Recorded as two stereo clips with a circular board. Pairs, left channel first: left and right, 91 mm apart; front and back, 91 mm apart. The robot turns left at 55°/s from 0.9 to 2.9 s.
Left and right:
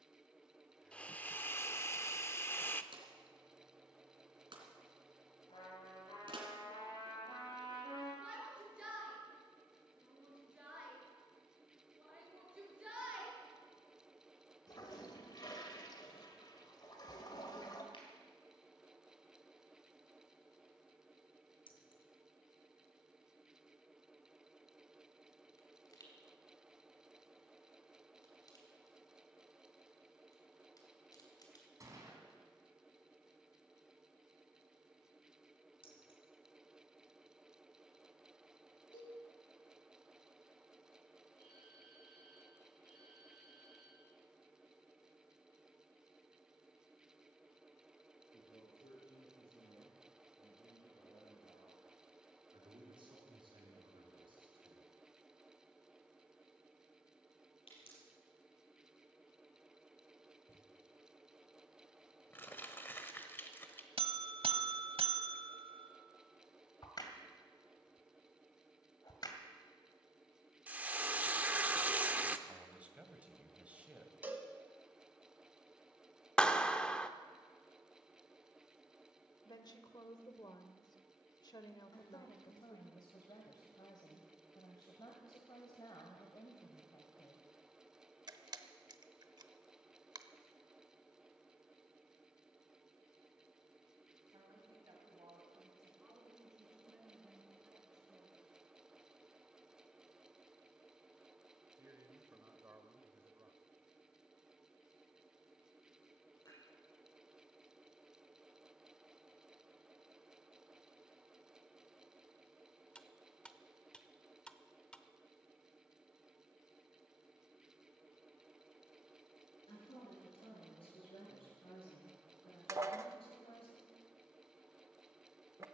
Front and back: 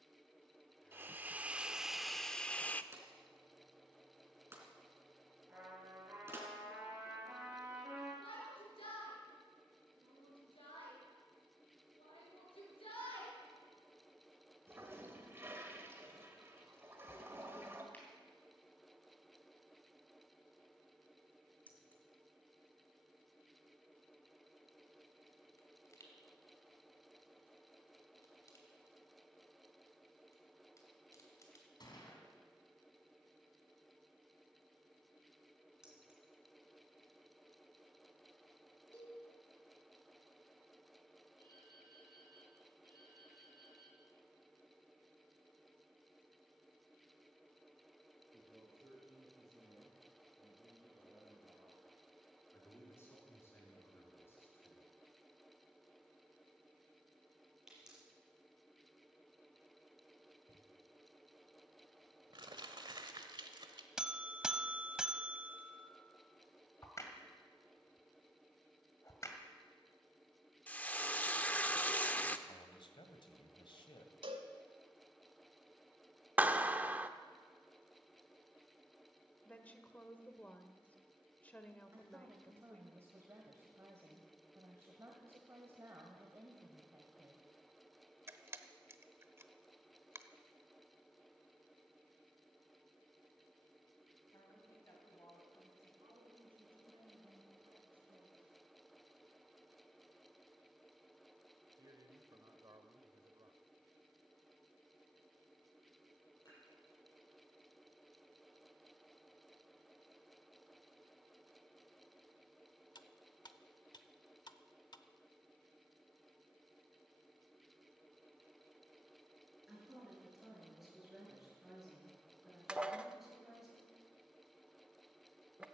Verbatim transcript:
Then she closed the blinds, shutting out the light at the time this was rather surprising, but I should not be surprised now at anything Clark did. Harper picked up the wall of plates and followed Lucy to where an abandoned cart was placed. Dear Amy from Aunt Darling to visit Rocky. I thought at the time this was rather surprising, but I should not be surprised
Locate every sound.
0.9 s a hiss: 155° left, 0.6 m; by 2.8 s 50° left, 0.6 m
2.9 s a drawer: 115° right, 3 m
5.5 s a trumpet: 110° left, 5.5 m
8.2 s a shout: 15° right, 6.5 m
14.7 s a toilet flushing: 120° left, 1.8 m
17.9 s a finger snap: 75° left, 3.5 m
21.7 s keys jangling: 70° left, 2.5 m
25.6 s a pop: 50° left, 3 m
31.8 s a gunshot: 40° right, 3.5 m
35.8 s keys jangling: 95° left, 3 m
38.9 s a cowbell: 65° left, 9.5 m
41.4 s dripping: 40° right, 5.5 m
48.3 s a man speaking: 95° left, 6.5 m
52.5 s a man speaking: 65° right, 5.5 m
57.7 s a pop: 95° left, 6 m
60.5 s crumpling: 155° left, 1.2 m
64.0 s a buzzer: 100° right, 0.9 m
66.8 s a crack: 50° left, 1.9 m
70.7 s frying: 45° right, 0.7 m
72.5 s a man speaking: 15° right, 1.9 m
74.2 s a cowbell: 160° right, 1.4 m
76.4 s a clap: 150° left, 0.7 m
79.5 s a woman speaking: 70° left, 1.3 m
81.9 s a woman speaking: 120° left, 1.8 m
88.3 s a camera shutter: 125° right, 0.8 m
94.3 s a woman speaking: 50° right, 3 m
96.0 s a woman speaking: 170° right, 4.5 m
101.7 s a man speaking: 145° right, 1.5 m
106.5 s dishes clattering: 45° left, 8 m
113.0 s cutlery clinking: 15° left, 0.8 m
119.7 s a woman speaking: 90° left, 8.5 m
122.7 s dishes clattering: 110° right, 0.7 m